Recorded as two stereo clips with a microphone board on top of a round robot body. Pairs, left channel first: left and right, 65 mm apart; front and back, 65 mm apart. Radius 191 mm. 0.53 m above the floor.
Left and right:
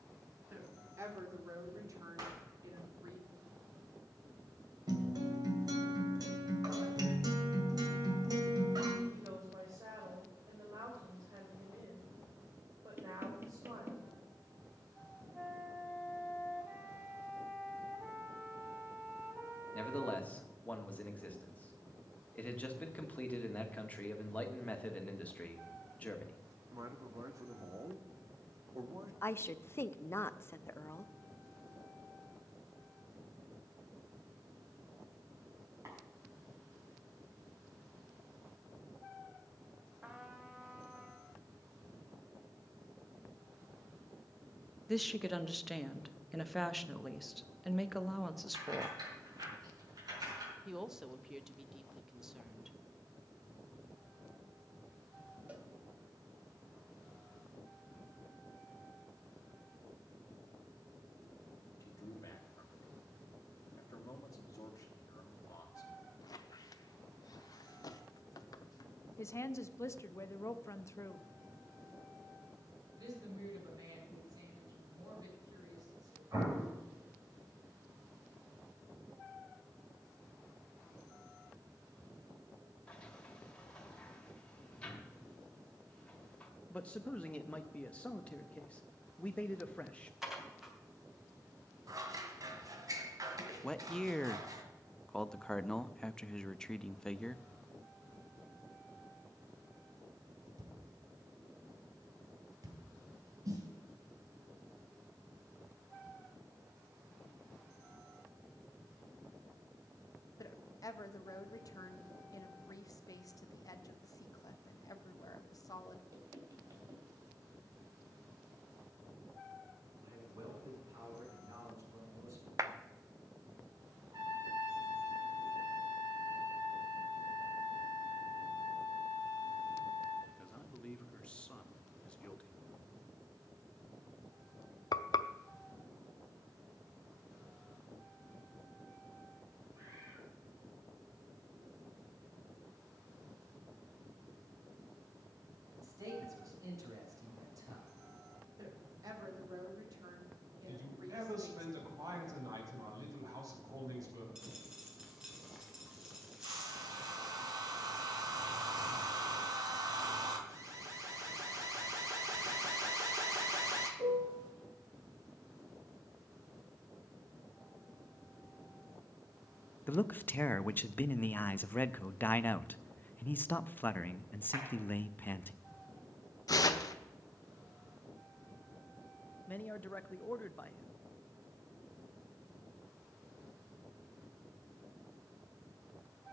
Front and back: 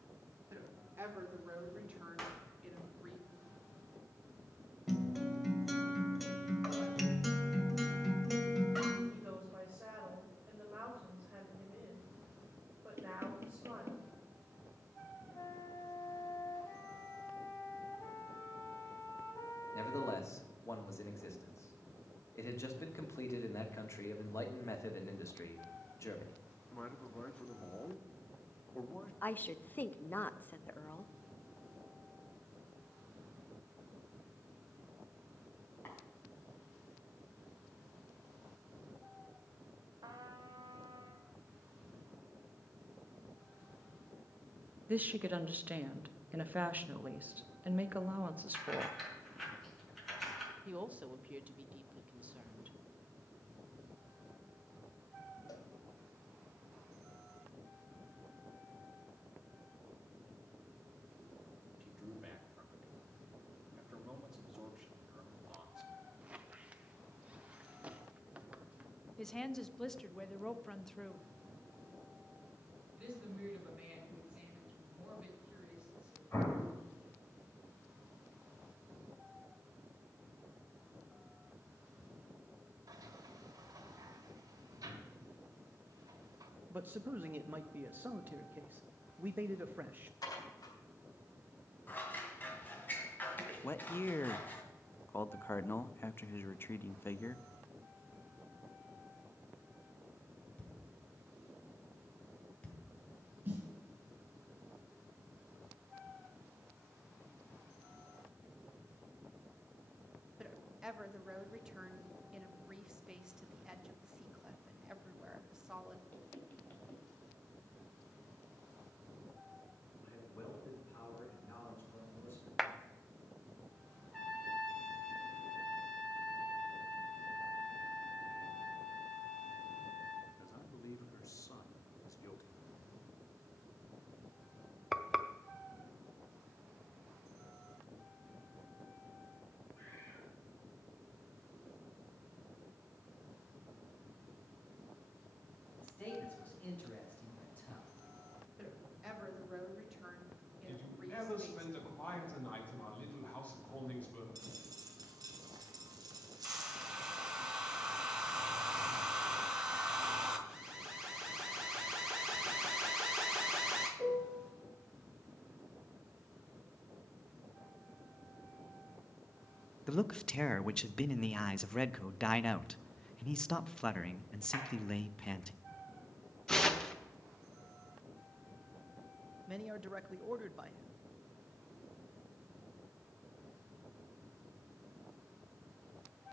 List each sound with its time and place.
0.5 s a woman speaking: 140° right, 3 m; by 3.2 s 90° right, 3 m
2.2 s a door slam: 85° right, 4 m
4.9 s a guitar: 90° right, 2.5 m
9.1 s a woman speaking: 115° right, 4 m
13.0 s knocking: 135° right, 1.5 m
15.3 s a flute: 30° right, 2.5 m
19.7 s a man speaking: 25° left, 2 m
26.7 s a man speaking: 70° right, 1.6 m
29.2 s a woman speaking: 50° left, 0.8 m
35.9 s tapping: 55° right, 5 m
40.0 s a trumpet: 165° right, 0.9 m
44.9 s a woman speaking: straight behind, 1.0 m
48.5 s keys jangling: 90° right, 5 m
50.6 s a woman speaking: 160° right, 1.0 m
55.5 s a cowbell: 20° right, 1.4 m
61.8 s a man speaking: 105° left, 1.7 m
66.2 s a squeak: 110° left, 0.7 m
69.2 s a woman speaking: 80° left, 0.9 m
73.0 s a woman speaking: 105° right, 6.5 m
76.3 s an explosion: 50° right, 6 m
82.9 s a sliding door: 160° left, 1.7 m
86.7 s a man speaking: 145° left, 0.9 m
90.2 s dishes clattering: 5° right, 3 m
91.9 s scissors: 60° right, 1.9 m
93.6 s a man speaking: 15° left, 0.8 m
100.6 s a thud: 70° right, 2 m
103.5 s a snare drum: 120° right, 4.5 m
110.4 s a woman speaking: 100° left, 1.3 m
116.1 s knocking: 60° right, 2.5 m
120.0 s a man speaking: 60° right, 6 m
122.6 s a clap: 95° right, 1.3 m
124.1 s a trumpet: 90° right, 4.5 m
130.3 s a man speaking: 20° left, 1.5 m
134.9 s frying: 90° left, 0.6 m
139.8 s a bird: 60° right, 5.5 m
145.8 s a man speaking: 65° right, 5 m
148.6 s a woman speaking: 95° right, 3.5 m
150.7 s a man speaking: 65° right, 4 m
154.3 s a dropped coin: 170° right, 0.8 m
156.4 s a hair dryer: 100° right, 1.8 m
160.5 s an alarm: 105° right, 3.5 m
164.0 s a piano: 105° right, 2 m
169.9 s a man speaking: 65° left, 0.7 m
174.5 s a clap: 70° right, 5.5 m
176.5 s tearing paper: 80° left, 1.1 m
179.5 s a man speaking: 110° left, 0.7 m